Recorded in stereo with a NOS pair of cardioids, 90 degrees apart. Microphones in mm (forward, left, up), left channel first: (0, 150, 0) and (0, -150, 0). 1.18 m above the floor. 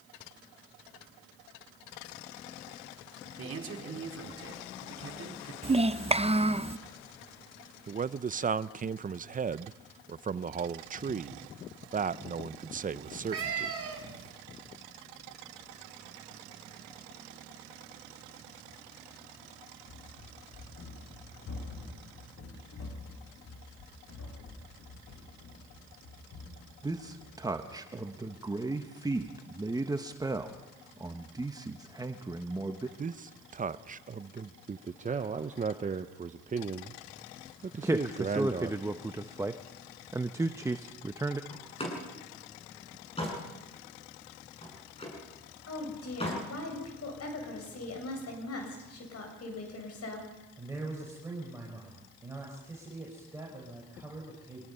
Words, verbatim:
They answered in the affirmative. Captain, whether the sound came from his head or from the hollow tree, that no one could say with certainty. This touch of the gray feet laid a spell on Disi's hankering morbid. This touch of the... You could tell I was not there for his opinion. But the kick facilitated Waputa's flight, and the two chiefs returned it. Oh dear, why do people ever go to sea unless they must, she thought feebly to herself. And there was a spring to my mind. An elasticity of step that covered the pavement.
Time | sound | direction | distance
3.4 | a man speaking | 50° right | 4.5 m
5.6 | a child speaking | 20° right | 0.7 m
7.9 | a man speaking | 25° right | 0.7 m
13.0 | a cat meowing | 55° right | 3 m
19.9 | running footsteps | 60° left | 6 m
26.8 | a man speaking | 15° right | 1.5 m
33.0 | a man speaking | 25° right | 0.9 m
34.7 | a man speaking | 25° right | 0.9 m
37.7 | a man speaking | 10° right | 0.9 m
41.5 | a door slam | 20° left | 7.5 m
45.7 | a woman speaking | 55° left | 7.5 m
50.6 | a man speaking | 10° right | 5.5 m